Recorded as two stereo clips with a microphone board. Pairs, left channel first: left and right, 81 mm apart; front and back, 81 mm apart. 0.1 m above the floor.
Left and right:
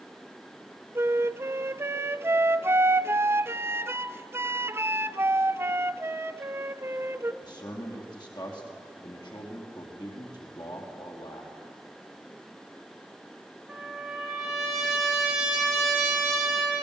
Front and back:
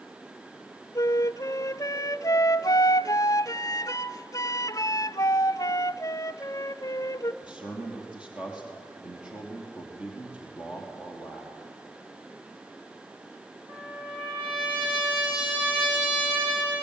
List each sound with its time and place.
0.9 s a flute: 40° right, 0.5 m
7.4 s a man speaking: 105° left, 3.5 m
13.7 s a trumpet: straight behind, 8 m